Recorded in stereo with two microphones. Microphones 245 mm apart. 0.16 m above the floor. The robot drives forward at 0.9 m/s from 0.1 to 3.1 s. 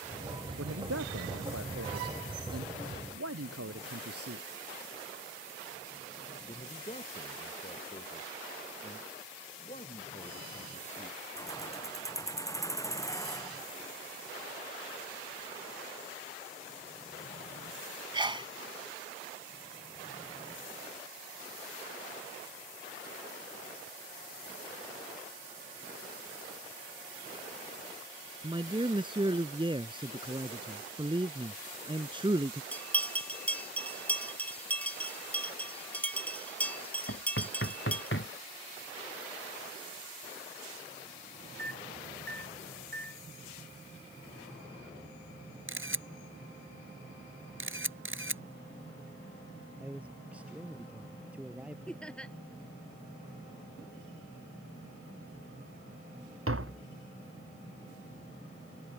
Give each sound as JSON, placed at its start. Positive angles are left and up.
{"t": 0.6, "sound": "a man speaking", "side_deg": -75}
{"t": 6.5, "sound": "a man speaking", "side_deg": 30}
{"t": 11.4, "sound": "keys jangling", "side_deg": 15}
{"t": 18.1, "sound": "a sneeze", "side_deg": -20}
{"t": 28.4, "sound": "a man speaking", "side_deg": -20}
{"t": 32.7, "sound": "a bell", "side_deg": 5}
{"t": 37.1, "sound": "knocking", "side_deg": 55}
{"t": 41.6, "sound": "a microwave", "side_deg": -45}
{"t": 45.7, "sound": "a camera shutter", "side_deg": -55}
{"t": 49.8, "sound": "a man speaking", "side_deg": -5}
{"t": 51.9, "sound": "laughter", "side_deg": 5}
{"t": 56.5, "sound": "tapping", "side_deg": -65}